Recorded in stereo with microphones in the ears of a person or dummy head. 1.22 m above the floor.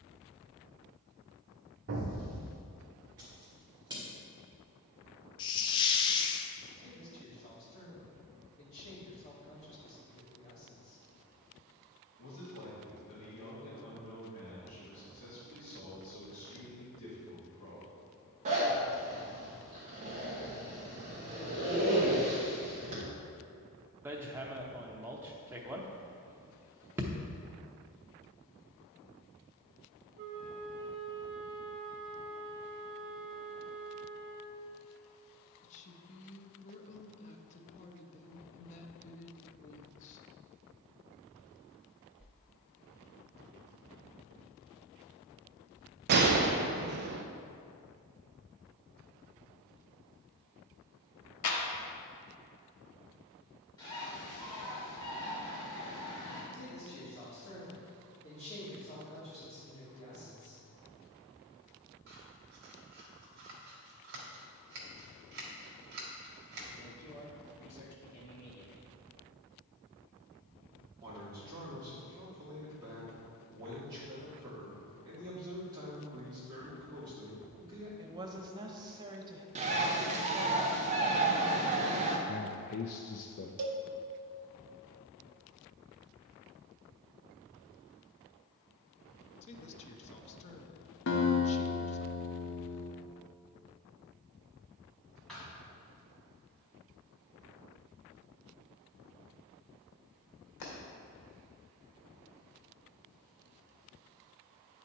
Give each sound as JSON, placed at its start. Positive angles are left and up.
{"t": 1.9, "sound": "an explosion", "side_deg": -60, "distance_m": 1.2}
{"t": 3.2, "sound": "scissors", "side_deg": -20, "distance_m": 2.0}
{"t": 5.4, "sound": "a hiss", "side_deg": 25, "distance_m": 0.7}
{"t": 6.8, "sound": "a man speaking", "side_deg": 30, "distance_m": 2.0}
{"t": 12.2, "sound": "a man speaking", "side_deg": 30, "distance_m": 1.9}
{"t": 18.4, "sound": "a zipper", "side_deg": -40, "distance_m": 1.7}
{"t": 24.1, "sound": "hammering", "side_deg": -15, "distance_m": 0.7}
{"t": 30.2, "sound": "a flute", "side_deg": -45, "distance_m": 1.0}
{"t": 35.6, "sound": "a woman speaking", "side_deg": 35, "distance_m": 0.9}
{"t": 42.2, "sound": "a whoosh", "side_deg": -5, "distance_m": 0.8}
{"t": 46.1, "sound": "a gunshot", "side_deg": -55, "distance_m": 0.5}
{"t": 51.4, "sound": "a clap", "side_deg": 85, "distance_m": 1.2}
{"t": 53.8, "sound": "a bird", "side_deg": 20, "distance_m": 2.5}
{"t": 56.5, "sound": "a man speaking", "side_deg": 30, "distance_m": 2.5}
{"t": 62.1, "sound": "scissors", "side_deg": -60, "distance_m": 1.6}
{"t": 66.8, "sound": "a man speaking", "side_deg": 55, "distance_m": 1.8}
{"t": 71.0, "sound": "a man speaking", "side_deg": -25, "distance_m": 2.5}
{"t": 78.0, "sound": "a woman speaking", "side_deg": -30, "distance_m": 0.9}
{"t": 79.5, "sound": "a bird", "side_deg": -35, "distance_m": 0.8}
{"t": 82.3, "sound": "a man speaking", "side_deg": 45, "distance_m": 0.5}
{"t": 83.6, "sound": "a cowbell", "side_deg": -70, "distance_m": 0.8}
{"t": 89.4, "sound": "a man speaking", "side_deg": 30, "distance_m": 0.9}
{"t": 91.1, "sound": "a guitar", "side_deg": 55, "distance_m": 1.0}
{"t": 95.3, "sound": "a thud", "side_deg": 0, "distance_m": 1.9}
{"t": 100.6, "sound": "breaking glass", "side_deg": 55, "distance_m": 2.0}